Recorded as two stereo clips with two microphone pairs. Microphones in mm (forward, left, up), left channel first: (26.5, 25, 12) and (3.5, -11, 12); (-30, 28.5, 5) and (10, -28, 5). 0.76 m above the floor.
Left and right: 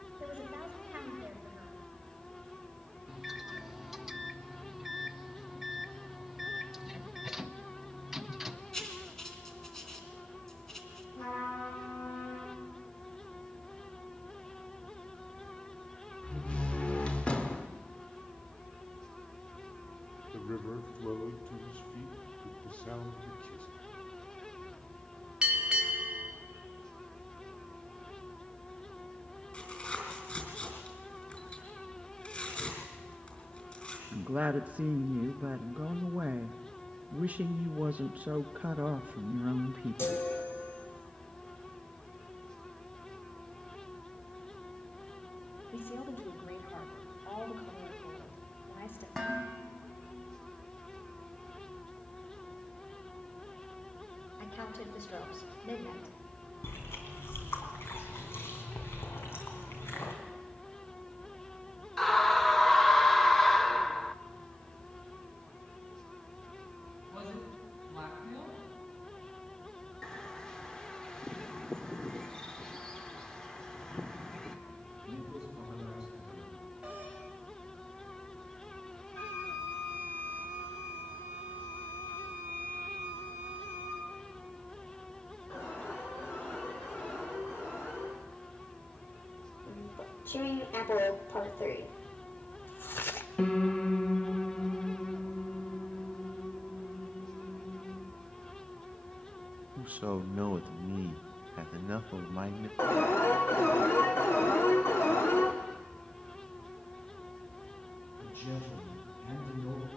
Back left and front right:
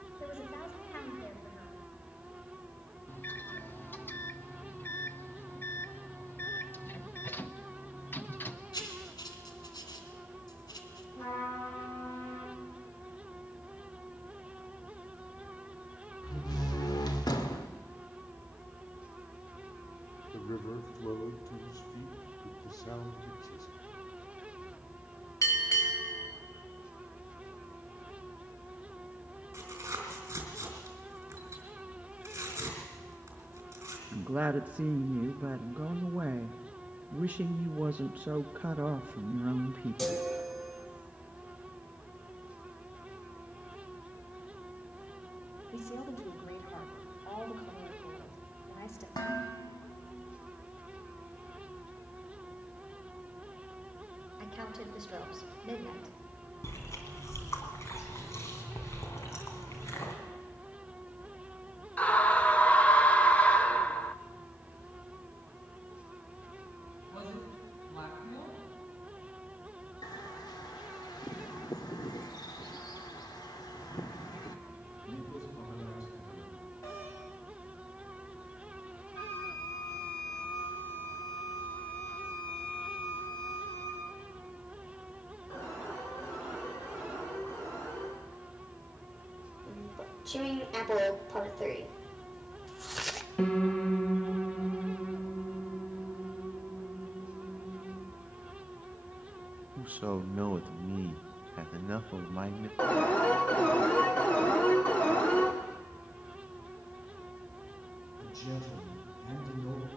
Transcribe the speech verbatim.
There was a thousand pounds there for her. The river flowed to his feet with the sound pictures. I'm glad at seeing you, but I'm going away, wishing you wasn't so cut off from your own people. We sailed into a great harbor, all the color of gold, and I stepped out. I counted the strokes. Midnight. Was it blackmail? Naples colonized Italy. Chewing Apple Part three. Whoso knoweth me hath enough of my nipple. A gentleman and a noble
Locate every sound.
0.2 s a woman speaking: straight behind, 3.5 m
3.1 s a microwave: 160° left, 0.8 m
8.7 s writing: 135° left, 2 m
11.1 s a trumpet: 65° left, 9.5 m
16.2 s a door slam: 120° left, 1.6 m
20.3 s a man speaking: 115° left, 1.7 m
25.4 s a bell: 165° left, 2.5 m
29.5 s tearing paper: 5° right, 4 m
34.1 s a woman speaking: 105° right, 0.6 m
40.0 s a chime: 40° left, 1.9 m
45.7 s a woman speaking: 85° left, 2 m
49.2 s dishes clattering: 140° left, 4 m
54.4 s a woman speaking: 25° left, 3.5 m
56.6 s chewing: 80° left, 3 m
62.0 s a scream: 125° left, 0.7 m
67.1 s a man speaking: 130° left, 8 m
70.0 s a bird: 130° left, 1.6 m
75.1 s a man speaking: 165° left, 8.5 m
76.8 s a doorbell: 165° left, 5.5 m
79.2 s a flute: 75° left, 6.5 m
85.5 s an alarm: 70° left, 9.5 m
89.7 s chewing: 35° left, 0.6 m
93.4 s a piano: 75° left, 1.0 m
99.8 s a man speaking: 105° right, 0.5 m
102.8 s an alarm: 60° left, 2.5 m
108.2 s a man speaking: 95° left, 7 m